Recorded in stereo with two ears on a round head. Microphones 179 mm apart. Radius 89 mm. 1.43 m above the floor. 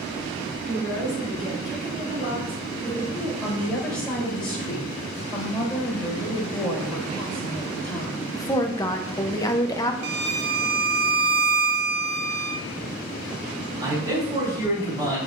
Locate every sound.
0.7 s a woman speaking: 70° right (ahead or behind), 2.5 m; by 3.3 s 10° left (ahead or behind), 2.5 m
3.4 s a woman speaking: 5° left (ahead or behind), 3 m
8.3 s a woman speaking: 20° left (ahead or behind), 0.7 m
10.0 s a violin: 60° right (ahead or behind), 0.6 m
13.8 s a man speaking: 20° right (ahead or behind), 4 m